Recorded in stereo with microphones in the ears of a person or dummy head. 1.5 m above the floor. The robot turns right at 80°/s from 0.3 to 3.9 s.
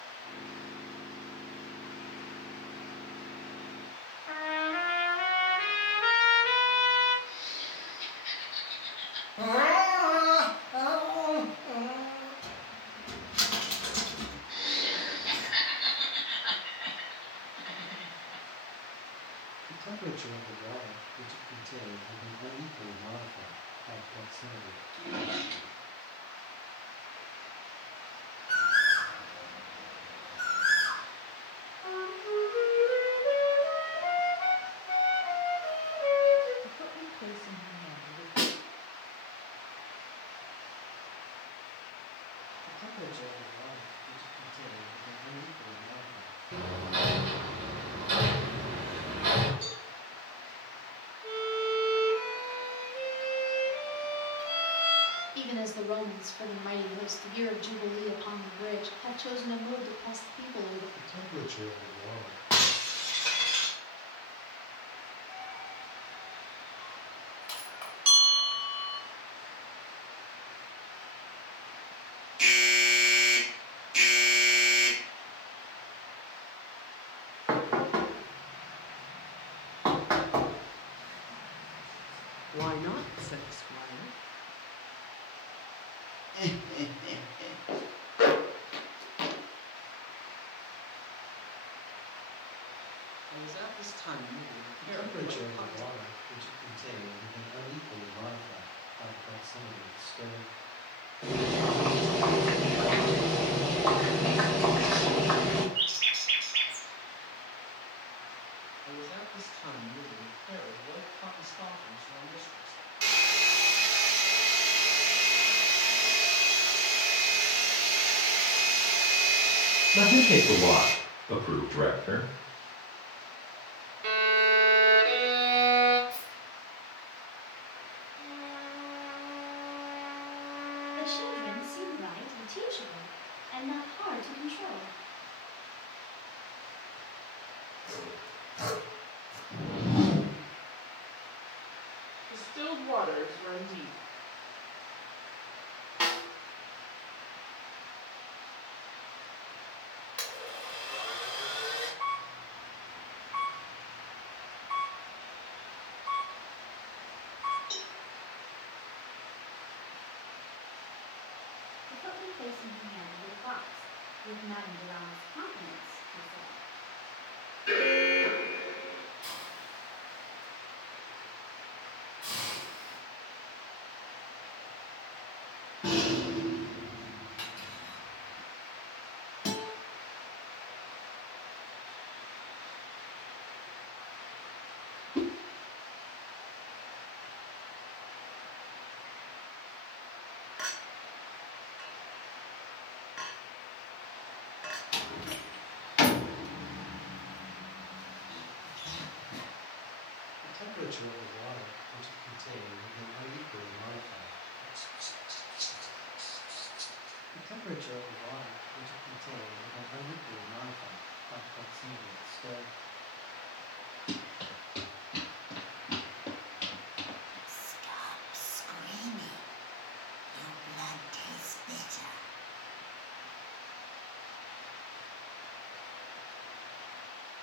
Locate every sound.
4.3 s a trumpet: 50° left (ahead or behind), 0.6 m
7.3 s laughter: 45° left (ahead or behind), 1.2 m
9.4 s crying: 35° left (ahead or behind), 0.7 m
12.4 s a cupboard door: 30° left (ahead or behind), 1.4 m
14.5 s laughter: 5° right (ahead or behind), 1.0 m
19.7 s a man speaking: 35° right (ahead or behind), 0.7 m
24.9 s a drawer: 25° right (ahead or behind), 0.8 m
28.5 s a bird: 25° left (ahead or behind), 1.0 m
31.8 s a flute: 30° left (ahead or behind), 1.2 m
36.6 s a woman speaking: 65° left (ahead or behind), 0.5 m
38.4 s a snare drum: 10° left (ahead or behind), 2.0 m
42.7 s a man speaking: 45° left (ahead or behind), 0.7 m
46.5 s hammering: 40° right (ahead or behind), 0.9 m
49.6 s a cowbell: 5° left (ahead or behind), 1.1 m
51.2 s a violin: 10° right (ahead or behind), 1.4 m
55.3 s a woman speaking: 65° left (ahead or behind), 0.9 m
61.0 s a man speaking: 55° left (ahead or behind), 1.5 m
62.5 s breaking glass: 10° left (ahead or behind), 0.5 m
65.3 s a dropped coin: 35° left (ahead or behind), 1.8 m
68.0 s a bell: 10° right (ahead or behind), 1.4 m
72.4 s an alarm: 5° left (ahead or behind), 0.6 m
77.5 s knocking: 15° right (ahead or behind), 0.5 m
82.5 s a woman speaking: 75° left (ahead or behind), 0.5 m
86.3 s laughter: 65° left (ahead or behind), 1.0 m
87.7 s a zipper: 60° left (ahead or behind), 0.7 m
93.3 s a man speaking: 65° right (ahead or behind), 0.6 m
94.8 s a man speaking: 5° right (ahead or behind), 1.2 m
101.2 s boiling: centre (ahead or behind), 1.1 m
105.8 s a bird: 30° right (ahead or behind), 0.8 m
108.8 s a man speaking: 30° left (ahead or behind), 1.6 m
113.0 s a hair dryer: 80° right, 0.7 m
119.9 s a man speaking: 15° left (ahead or behind), 0.9 m
124.0 s a violin: 55° right (ahead or behind), 0.5 m
126.1 s a dropped coin: 30° left (ahead or behind), 1.6 m
128.2 s a trumpet: centre (ahead or behind), 0.6 m
131.0 s a woman speaking: 45° left (ahead or behind), 1.7 m
137.8 s sawing: 55° left (ahead or behind), 1.8 m
139.5 s a whoosh: 30° left (ahead or behind), 1.5 m
142.3 s a woman speaking: 60° right (ahead or behind), 0.9 m
146.0 s a snare drum: 5° right (ahead or behind), 1.1 m
150.2 s a blender: 5° left (ahead or behind), 1.7 m
152.0 s a camera shutter: 35° right (ahead or behind), 1.1 m
157.7 s a cowbell: 55° left (ahead or behind), 1.7 m
161.9 s a woman speaking: 10° left (ahead or behind), 0.9 m
167.7 s an alarm: 25° left (ahead or behind), 1.7 m
169.2 s a hiss: 10° right (ahead or behind), 1.8 m
175.8 s a rattle: 35° left (ahead or behind), 1.6 m
177.4 s cutlery clinking: 55° left (ahead or behind), 1.1 m
179.4 s a guitar: 70° left (ahead or behind), 1.2 m
185.2 s a whoosh: 5° right (ahead or behind), 0.6 m
190.6 s a clink: 5° right (ahead or behind), 0.6 m
194.9 s a door slam: 55° left (ahead or behind), 0.8 m
200.4 s a man speaking: 50° left (ahead or behind), 1.5 m
204.7 s a dropped coin: 15° right (ahead or behind), 1.2 m
207.3 s a man speaking: 5° right (ahead or behind), 0.7 m
214.1 s running footsteps: 25° left (ahead or behind), 1.6 m; by 217.4 s 10° left (ahead or behind), 2 m
217.5 s whispering: 70° right (ahead or behind), 0.5 m